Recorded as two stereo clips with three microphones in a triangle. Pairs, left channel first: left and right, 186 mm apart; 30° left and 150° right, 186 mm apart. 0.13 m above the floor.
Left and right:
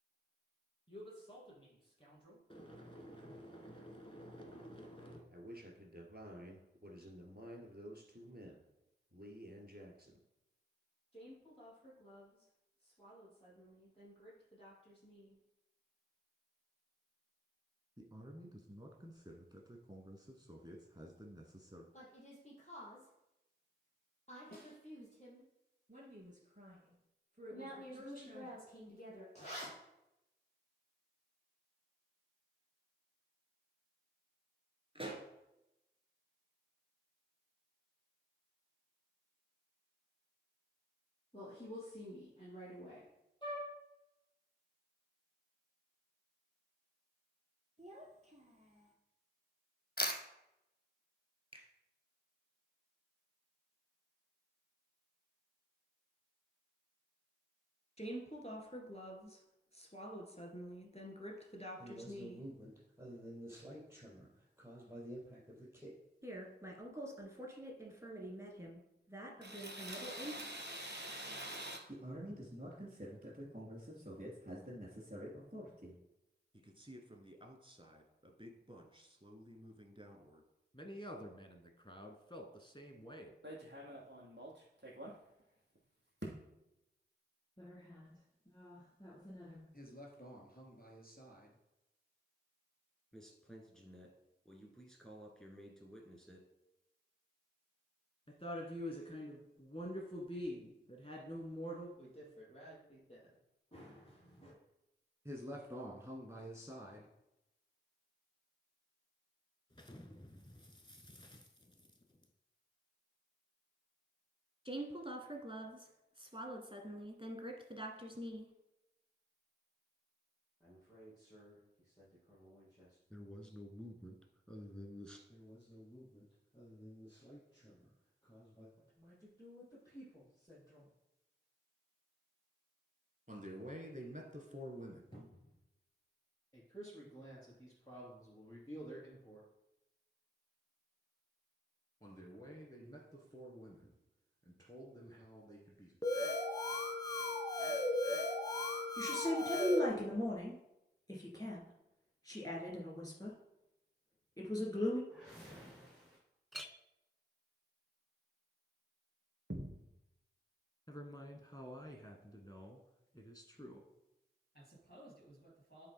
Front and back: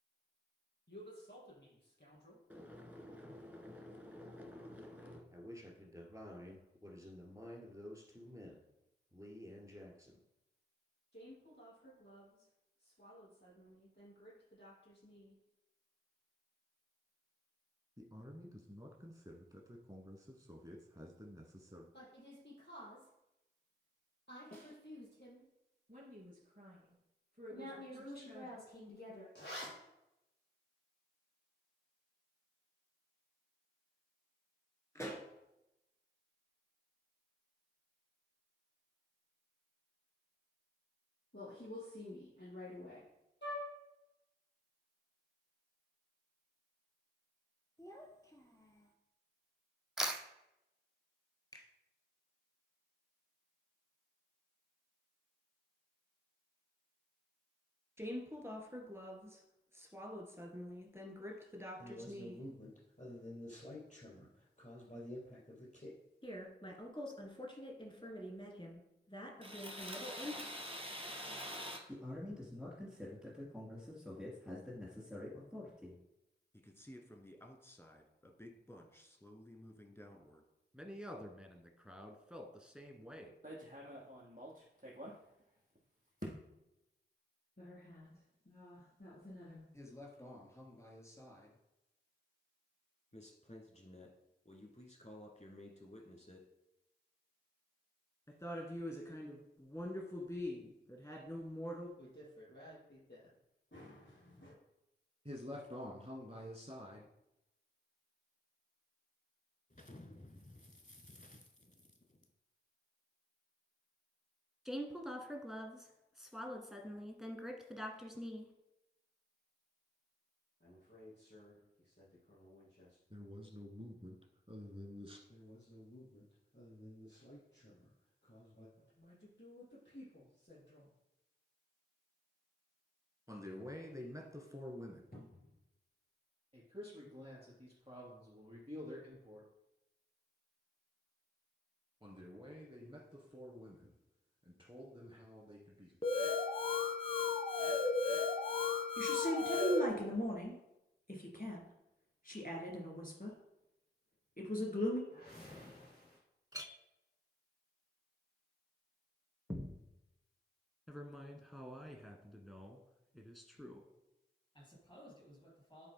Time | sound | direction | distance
0.9 | a man speaking | 30° left | 5 m
2.5 | boiling | 135° left | 1.4 m
5.3 | a man speaking | 80° right | 2 m
11.1 | a woman speaking | 30° left | 5.5 m
18.0 | a man speaking | 115° right | 1.1 m
21.9 | a woman speaking | 40° left | 3.5 m
24.5 | a snare drum | 60° left | 2.5 m
25.9 | a woman speaking | 125° right | 2.5 m
27.5 | a woman speaking | 55° left | 5 m
29.4 | a zipper | 40° left | 5 m
35.0 | a pop | 40° right | 1.6 m
41.3 | a woman speaking | 35° left | 5 m
43.4 | a flute | 25° left | 2.5 m
47.8 | a child speaking | 45° right | 2 m
50.0 | a camera shutter | 125° left | 1.0 m
51.5 | a finger snap | 35° right | 1.8 m
58.0 | a woman speaking | 135° left | 1.9 m
61.8 | a man speaking | 15° right | 3.5 m
66.2 | a woman speaking | 20° right | 2.0 m
69.4 | sawing | 90° right | 1.0 m
71.9 | a man speaking | 65° right | 2.5 m
76.5 | a man speaking | 45° right | 1.4 m
80.7 | a man speaking | 130° left | 1.2 m
83.4 | hammering | 110° right | 2.5 m
87.6 | a woman speaking | 25° left | 2.5 m
89.7 | a man speaking | 100° left | 2.5 m
93.1 | a man speaking | 5° left | 1.4 m
98.3 | a woman speaking | 85° left | 1.2 m
102.0 | a man speaking | 40° left | 4.5 m
103.7 | running footsteps | 30° left | 3.5 m
105.2 | a man speaking | 155° right | 1.2 m
109.7 | an explosion | 40° left | 0.9 m
114.7 | a woman speaking | 65° right | 1.5 m
120.6 | a man speaking | 20° left | 5 m
123.1 | a man speaking | 170° left | 1.3 m
125.3 | a man speaking | 25° left | 3.5 m
128.8 | a woman speaking | 20° left | 5.5 m
133.3 | a man speaking | 85° right | 1.8 m
135.1 | a cupboard door | 30° left | 3 m
136.5 | a man speaking | 160° left | 3 m
142.0 | a man speaking | 155° left | 2 m
146.0 | an alarm | 45° left | 0.9 m
149.0 | a woman speaking | 25° left | 2.5 m
155.1 | a whoosh | straight ahead | 5 m
156.5 | a clink | straight behind | 0.6 m
159.5 | a thud | 65° right | 1.7 m
160.9 | a man speaking | 120° left | 1.1 m
164.6 | a man speaking | 90° left | 3 m